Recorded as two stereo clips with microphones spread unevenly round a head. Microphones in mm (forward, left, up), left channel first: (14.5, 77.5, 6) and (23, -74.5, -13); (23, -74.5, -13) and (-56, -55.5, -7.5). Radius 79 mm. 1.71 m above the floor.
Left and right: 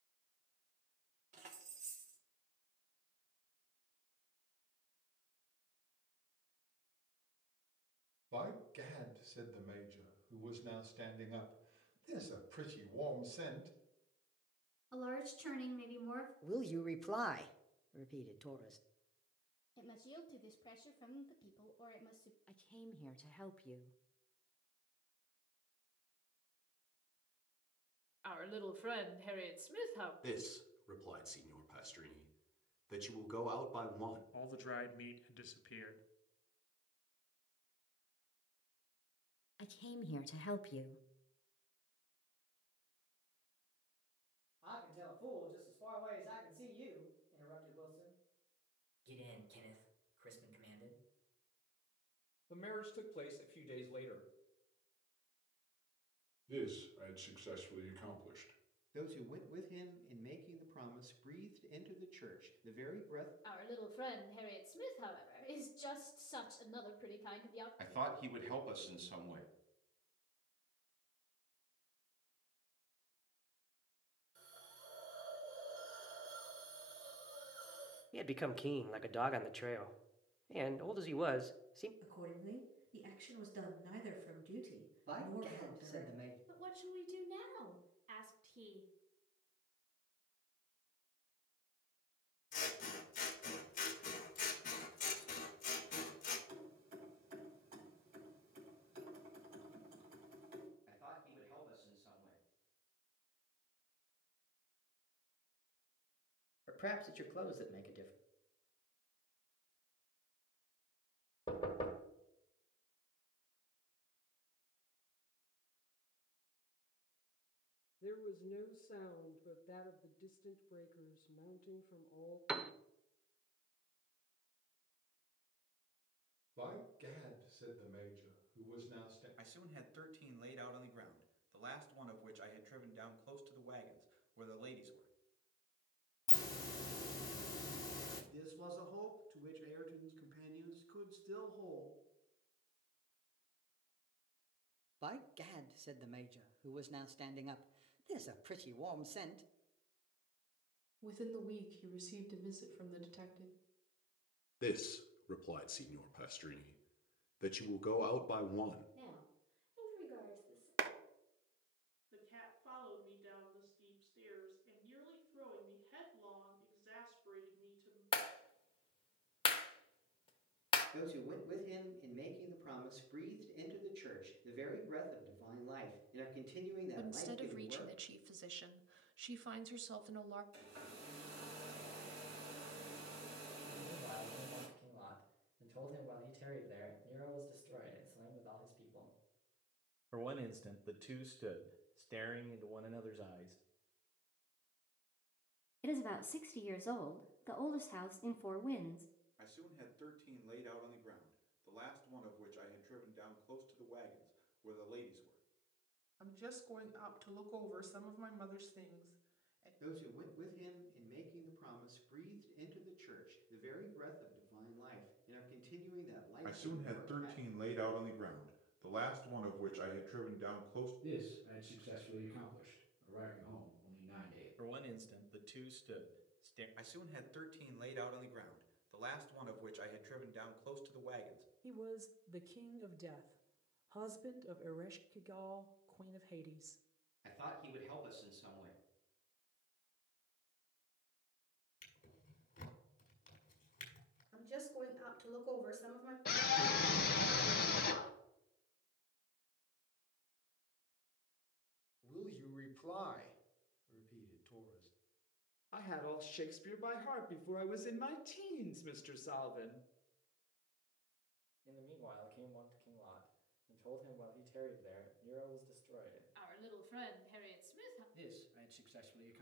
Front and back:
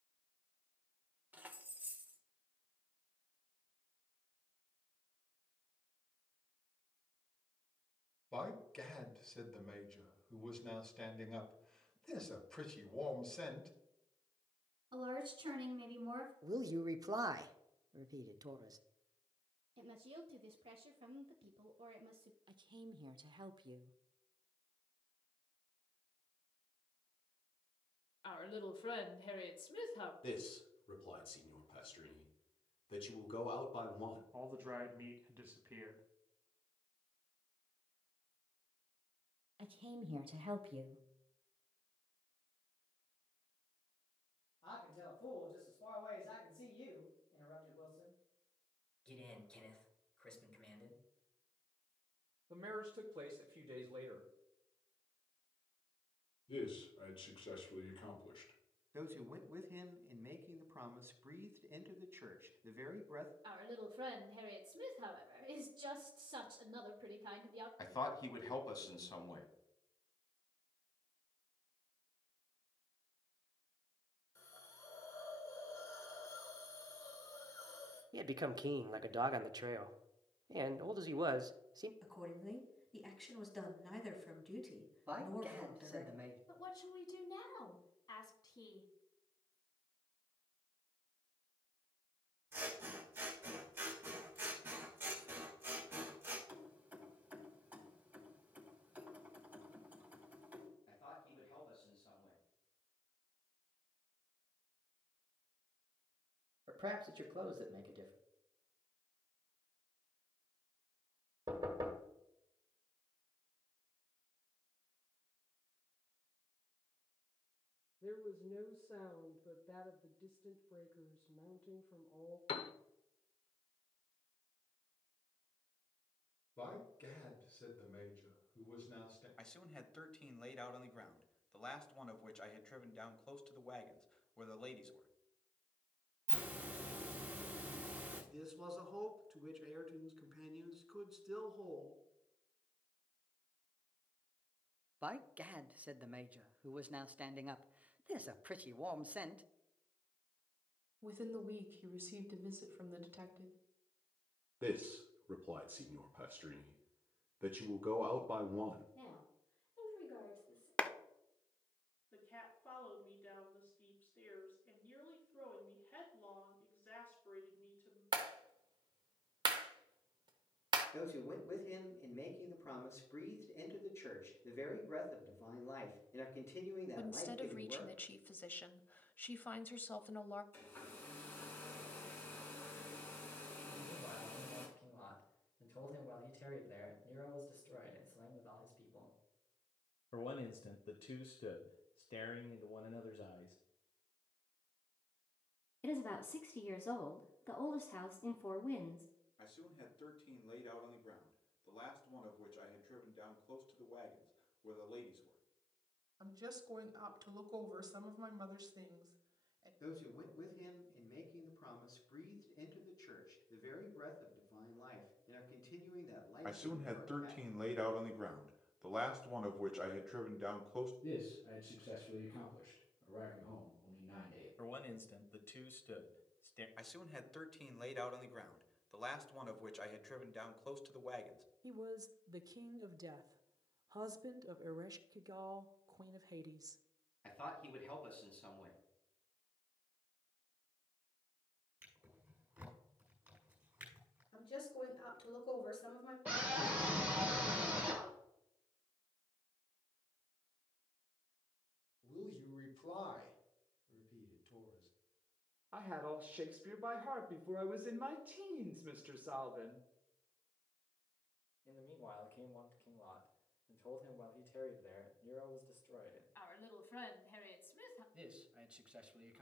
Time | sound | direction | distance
1.3 | keys jangling | 130° right | 1.3 m
8.3 | a man speaking | 95° right | 4 m
14.9 | a woman speaking | 170° right | 1.5 m
16.4 | a man speaking | 175° left | 0.5 m
19.8 | a woman speaking | 160° left | 0.6 m
22.5 | a woman speaking | 175° left | 0.5 m
28.2 | a woman speaking | 5° right | 1.2 m
30.2 | a man speaking | straight ahead | 2 m
34.3 | a man speaking | 90° left | 0.9 m
39.6 | a woman speaking | 115° left | 0.5 m
44.6 | a man speaking | 35° right | 4.5 m
49.0 | a man speaking | 90° right | 4 m
52.5 | a man speaking | 135° left | 1.0 m
56.5 | a man speaking | 20° right | 4 m
58.9 | a man speaking | 135° right | 1.5 m
63.4 | a woman speaking | 155° left | 1.0 m
67.8 | a man speaking | 50° right | 1.8 m
74.3 | a hiss | 60° right | 2 m
78.1 | a man speaking | 175° left | 0.6 m
82.0 | a woman speaking | 100° right | 2 m
85.1 | a man speaking | 125° right | 2.5 m
86.5 | a woman speaking | 50° right | 2.5 m
92.5 | scissors | 105° left | 1.3 m
96.5 | keys jangling | 125° right | 2.5 m
100.9 | a man speaking | 15° right | 4.5 m
106.7 | a man speaking | 130° left | 1.5 m
111.5 | knocking | 140° left | 1.4 m
118.0 | a woman speaking | 65° left | 0.7 m
122.5 | a piano | straight ahead | 0.6 m
126.6 | a man speaking | 65° right | 4 m
129.4 | a man speaking | 95° right | 1.5 m
136.3 | a hiss | 125° left | 1.4 m
138.3 | a man speaking | 110° right | 2.5 m
145.0 | a man speaking | 135° right | 0.5 m
151.0 | a woman speaking | 130° right | 2 m
154.6 | a man speaking | 100° left | 0.6 m
158.9 | a woman speaking | 60° right | 4 m
160.8 | a clap | 90° right | 0.6 m
162.1 | a woman speaking | 80° right | 4 m
168.1 | a clap | 145° left | 0.8 m
170.9 | a man speaking | 70° right | 4.5 m
177.0 | a woman speaking | 80° right | 0.8 m
180.5 | a hair dryer | 75° right | 3.5 m
183.7 | a man speaking | 60° right | 4.5 m
190.1 | a man speaking | 10° right | 0.6 m
195.8 | a woman speaking | 40° left | 0.6 m
199.4 | a man speaking | 25° right | 3 m
206.2 | a woman speaking | 160° right | 1.4 m
209.8 | a man speaking | 50° right | 3.5 m
216.4 | a man speaking | 110° right | 1.1 m
221.0 | a man speaking | 60° right | 4 m
224.6 | a man speaking | 75° right | 1.5 m
226.8 | a man speaking | 100° right | 1.3 m
231.6 | a woman speaking | 160° right | 0.7 m
237.2 | a man speaking | 85° right | 4.5 m
241.8 | a drawer | 100° left | 2 m
244.3 | a woman speaking | 20° right | 3.5 m
246.2 | a scream | 95° left | 0.8 m
252.0 | a man speaking | 15° left | 1.5 m
255.7 | a woman speaking | 95° left | 0.9 m
261.6 | a man speaking | 75° right | 4.5 m
266.4 | a woman speaking | 75° right | 1.9 m
268.1 | a man speaking | 115° right | 1.9 m